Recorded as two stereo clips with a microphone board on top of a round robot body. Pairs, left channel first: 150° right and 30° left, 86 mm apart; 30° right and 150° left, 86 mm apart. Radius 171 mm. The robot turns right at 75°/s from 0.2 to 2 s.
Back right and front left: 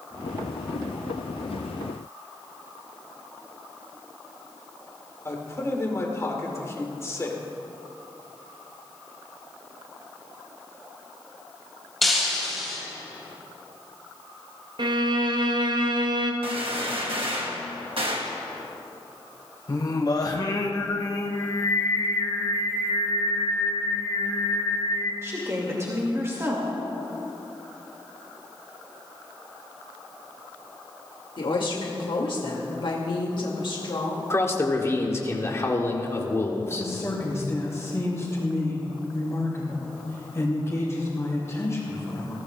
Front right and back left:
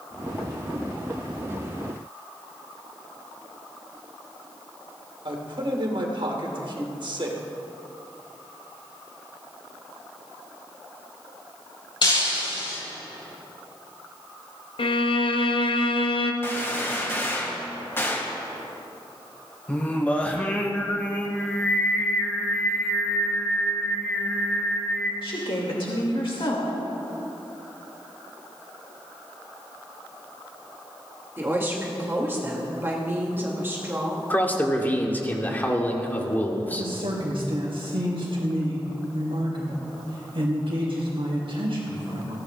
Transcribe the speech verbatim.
I put it in my pocket to keep it safe. She gave it to me herself. The oyster could close them by means of a straw. Across the ravines came the howling of wolves. This circumstance seems to me remarkable and engages my attention.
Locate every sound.
5.2 s a man speaking: 155° left, 3 m
12.0 s breaking glass: 60° right, 4 m
14.8 s a violin: 5° right, 0.9 m
16.4 s a gunshot: 35° left, 1.9 m
19.7 s singing: 105° right, 1.3 m
25.2 s a woman speaking: 25° right, 2 m
31.4 s a woman speaking: 145° right, 2 m
34.3 s a man speaking: 95° right, 2.5 m
36.7 s a man speaking: 145° left, 4 m